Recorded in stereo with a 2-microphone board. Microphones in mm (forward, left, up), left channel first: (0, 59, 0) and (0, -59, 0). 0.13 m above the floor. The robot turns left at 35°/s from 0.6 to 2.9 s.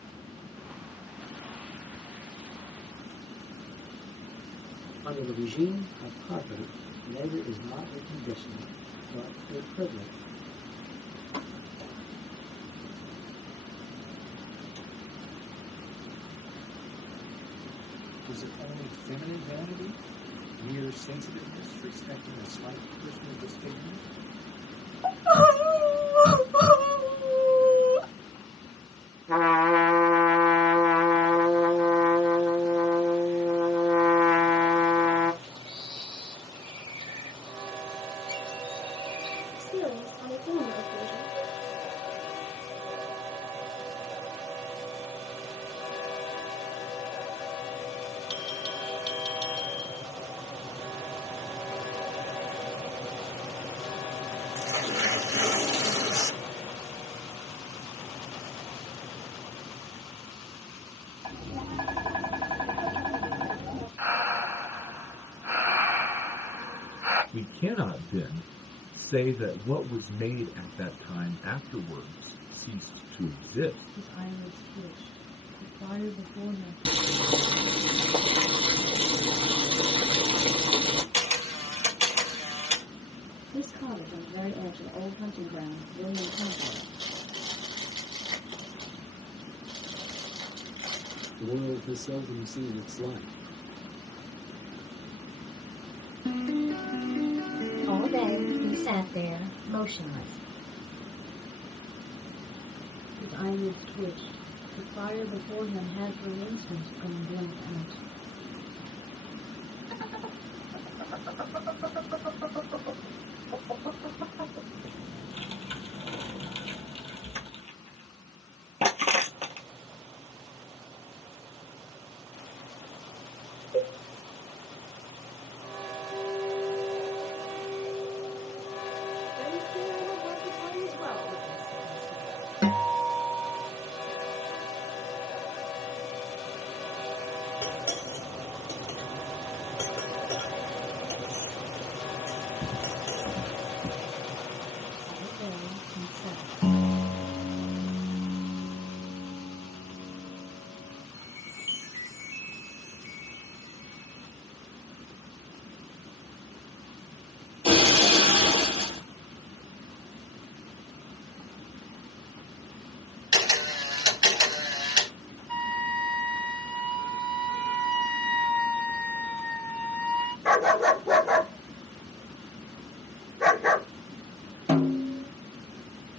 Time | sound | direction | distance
5.0 | a man speaking | centre (ahead or behind) | 1.6 m
11.3 | a pop | 50° right (ahead or behind) | 1.9 m
18.2 | a man speaking | 30° right (ahead or behind) | 1.5 m
25.0 | crying | 10° left (ahead or behind) | 1.1 m
29.3 | a trumpet | 10° right (ahead or behind) | 1.5 m
35.4 | a bird | 45° right (ahead or behind) | 2.5 m
39.5 | a woman speaking | 25° right (ahead or behind) | 1.6 m
41.4 | a cowbell | 10° right (ahead or behind) | 0.7 m
48.3 | a bell | 40° right (ahead or behind) | 1.2 m
54.5 | tearing paper | 30° right (ahead or behind) | 1.9 m
61.2 | tapping | 50° right (ahead or behind) | 0.7 m
64.0 | breathing | 20° right (ahead or behind) | 0.6 m
67.3 | a man speaking | 20° left (ahead or behind) | 1.7 m
74.0 | a woman speaking | centre (ahead or behind) | 1.9 m
76.8 | boiling | 50° right (ahead or behind) | 0.8 m
81.1 | a camera shutter | 60° right (ahead or behind) | 1.6 m
83.5 | a woman speaking | 45° right (ahead or behind) | 2.5 m
86.1 | chewing | 40° right (ahead or behind) | 2.5 m
91.4 | a man speaking | 40° right (ahead or behind) | 1.8 m
96.2 | a piano | 35° right (ahead or behind) | 0.8 m
97.9 | a woman speaking | 40° right (ahead or behind) | 2 m
103.2 | a woman speaking | 15° left (ahead or behind) | 1.4 m
109.9 | laughter | 30° right (ahead or behind) | 1.7 m
114.7 | typing on a keyboard | 60° right (ahead or behind) | 1.0 m
117.3 | crushing | 65° right (ahead or behind) | 0.9 m
123.7 | a cowbell | 20° right (ahead or behind) | 1.7 m
126.1 | a clink | 30° right (ahead or behind) | 1.2 m
129.4 | a woman speaking | 5° left (ahead or behind) | 1.3 m
132.6 | a guitar | 35° right (ahead or behind) | 1.2 m
137.6 | cutlery clinking | 20° left (ahead or behind) | 0.9 m
142.6 | footsteps | 60° right (ahead or behind) | 1.9 m
145.1 | a woman speaking | 45° right (ahead or behind) | 2 m
146.6 | a piano | 5° left (ahead or behind) | 1.7 m
151.1 | a chime | 25° right (ahead or behind) | 0.9 m
157.6 | breaking glass | 55° right (ahead or behind) | 1.7 m
163.3 | a camera shutter | 40° right (ahead or behind) | 2 m
165.5 | a flute | 10° left (ahead or behind) | 0.5 m
170.4 | a dog barking | 5° right (ahead or behind) | 0.8 m
174.7 | a snare drum | 55° right (ahead or behind) | 1.7 m